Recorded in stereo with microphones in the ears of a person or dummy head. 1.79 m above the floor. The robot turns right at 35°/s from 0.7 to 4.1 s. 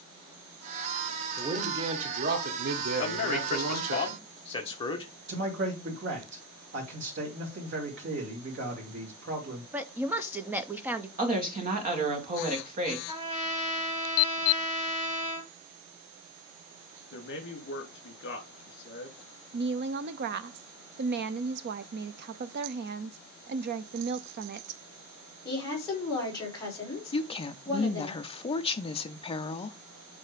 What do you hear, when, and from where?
1.4 s a man speaking: 170° right, 1.7 m; by 4.0 s 80° right, 1.7 m
3.0 s a man speaking: 110° left, 1.6 m; by 5.1 s 150° left, 1.6 m
5.3 s a man speaking: 65° right (ahead or behind), 3 m
9.7 s a woman speaking: 10° right (ahead or behind), 0.8 m
11.2 s a woman speaking: 45° right (ahead or behind), 2 m
13.1 s a trumpet: 25° right (ahead or behind), 2.5 m
17.1 s a man speaking: 60° left (ahead or behind), 3 m
19.5 s a woman speaking: 55° right (ahead or behind), 0.6 m
25.4 s a woman speaking: 20° left (ahead or behind), 3.5 m
27.1 s a woman speaking: 30° left (ahead or behind), 0.6 m